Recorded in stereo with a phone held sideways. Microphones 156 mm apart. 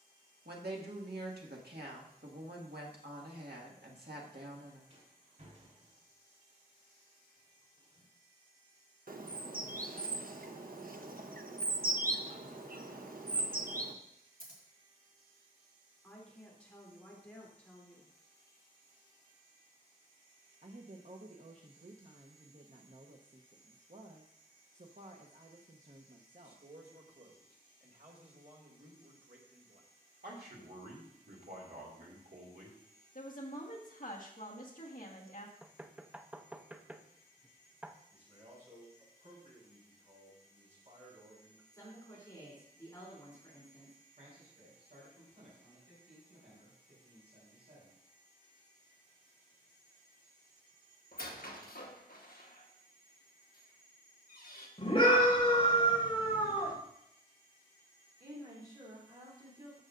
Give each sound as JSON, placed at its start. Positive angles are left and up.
{"t": 0.5, "sound": "a woman speaking", "side_deg": -90, "distance_m": 1.8}
{"t": 4.9, "sound": "a rattle", "side_deg": -55, "distance_m": 3.5}
{"t": 9.1, "sound": "a bird", "side_deg": -65, "distance_m": 0.7}
{"t": 14.4, "sound": "scissors", "side_deg": -70, "distance_m": 2.5}
{"t": 16.0, "sound": "a woman speaking", "side_deg": 10, "distance_m": 3.0}
{"t": 20.6, "sound": "a woman speaking", "side_deg": -50, "distance_m": 0.8}
{"t": 26.4, "sound": "a man speaking", "side_deg": -80, "distance_m": 2.5}
{"t": 30.2, "sound": "a man speaking", "side_deg": -80, "distance_m": 2.5}
{"t": 33.1, "sound": "a woman speaking", "side_deg": 60, "distance_m": 1.4}
{"t": 35.6, "sound": "knocking", "side_deg": -10, "distance_m": 0.5}
{"t": 38.1, "sound": "a man speaking", "side_deg": -50, "distance_m": 4.0}
{"t": 41.7, "sound": "a woman speaking", "side_deg": 20, "distance_m": 3.0}
{"t": 44.2, "sound": "a man speaking", "side_deg": -80, "distance_m": 4.0}
{"t": 51.1, "sound": "a squeak", "side_deg": 70, "distance_m": 1.2}
{"t": 54.8, "sound": "a scream", "side_deg": 35, "distance_m": 3.0}
{"t": 58.2, "sound": "a woman speaking", "side_deg": -60, "distance_m": 2.5}